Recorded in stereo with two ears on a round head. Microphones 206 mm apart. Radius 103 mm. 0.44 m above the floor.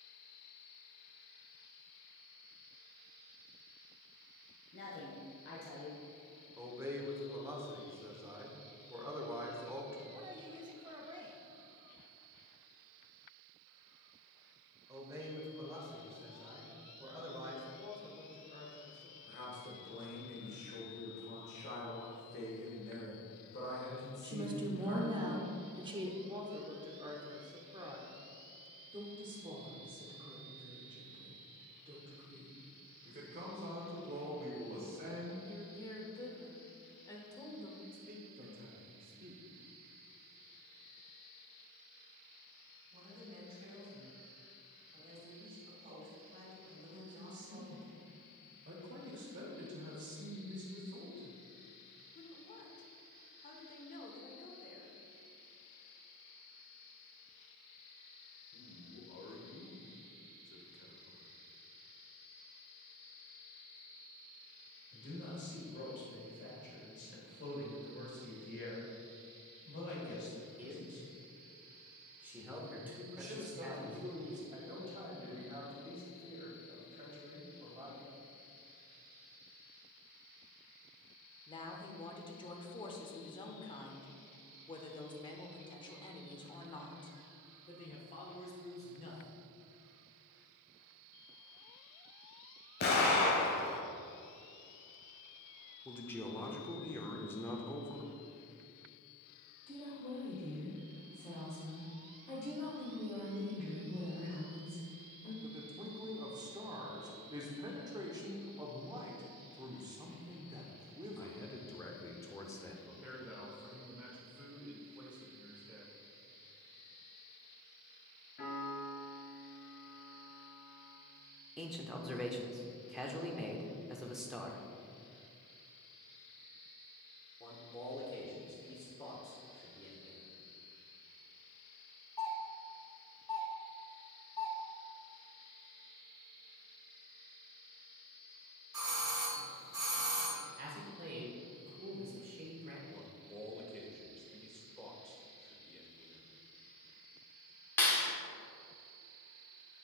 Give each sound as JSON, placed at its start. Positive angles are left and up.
{"t": 4.7, "sound": "a woman speaking", "side_deg": 55, "distance_m": 1.2}
{"t": 6.6, "sound": "a man speaking", "side_deg": -10, "distance_m": 0.9}
{"t": 10.1, "sound": "a woman speaking", "side_deg": -20, "distance_m": 0.7}
{"t": 14.9, "sound": "a man speaking", "side_deg": -15, "distance_m": 1.7}
{"t": 17.8, "sound": "a woman speaking", "side_deg": 30, "distance_m": 1.1}
{"t": 19.2, "sound": "a man speaking", "side_deg": 50, "distance_m": 1.5}
{"t": 24.2, "sound": "a woman speaking", "side_deg": -20, "distance_m": 0.8}
{"t": 26.3, "sound": "a woman speaking", "side_deg": -20, "distance_m": 0.8}
{"t": 28.9, "sound": "a woman speaking", "side_deg": -20, "distance_m": 1.0}
{"t": 33.0, "sound": "a man speaking", "side_deg": -40, "distance_m": 1.5}
{"t": 35.5, "sound": "a woman speaking", "side_deg": 15, "distance_m": 1.1}
{"t": 37.9, "sound": "a man speaking", "side_deg": -40, "distance_m": 1.2}
{"t": 42.9, "sound": "a woman speaking", "side_deg": -30, "distance_m": 2.5}
{"t": 46.9, "sound": "a woman speaking", "side_deg": -50, "distance_m": 1.6}
{"t": 52.1, "sound": "a woman speaking", "side_deg": 35, "distance_m": 0.9}
{"t": 58.5, "sound": "a man speaking", "side_deg": 55, "distance_m": 1.2}
{"t": 64.9, "sound": "a man speaking", "side_deg": 50, "distance_m": 1.9}
{"t": 70.6, "sound": "a man speaking", "side_deg": -10, "distance_m": 1.4}
{"t": 73.1, "sound": "a man speaking", "side_deg": -30, "distance_m": 1.3}
{"t": 74.5, "sound": "a man speaking", "side_deg": -25, "distance_m": 2.5}
{"t": 81.5, "sound": "a woman speaking", "side_deg": 20, "distance_m": 0.9}
{"t": 87.7, "sound": "a man speaking", "side_deg": 30, "distance_m": 0.9}
{"t": 92.8, "sound": "an explosion", "side_deg": 45, "distance_m": 1.1}
{"t": 95.8, "sound": "a man speaking", "side_deg": 10, "distance_m": 0.8}
{"t": 99.7, "sound": "a woman speaking", "side_deg": 30, "distance_m": 2.0}
{"t": 105.4, "sound": "a man speaking", "side_deg": -20, "distance_m": 0.9}
{"t": 111.2, "sound": "a man speaking", "side_deg": 15, "distance_m": 0.8}
{"t": 112.8, "sound": "a man speaking", "side_deg": -5, "distance_m": 1.4}
{"t": 118.4, "sound": "a piano", "side_deg": 45, "distance_m": 1.7}
{"t": 121.6, "sound": "a man speaking", "side_deg": 0, "distance_m": 0.7}
{"t": 127.4, "sound": "a man speaking", "side_deg": 15, "distance_m": 1.0}
{"t": 132.2, "sound": "a doorbell", "side_deg": 15, "distance_m": 1.3}
{"t": 138.7, "sound": "a doorbell", "side_deg": -15, "distance_m": 2.0}
{"t": 140.6, "sound": "a man speaking", "side_deg": -40, "distance_m": 1.7}
{"t": 142.9, "sound": "a man speaking", "side_deg": 5, "distance_m": 1.1}
{"t": 147.8, "sound": "a clap", "side_deg": 10, "distance_m": 1.1}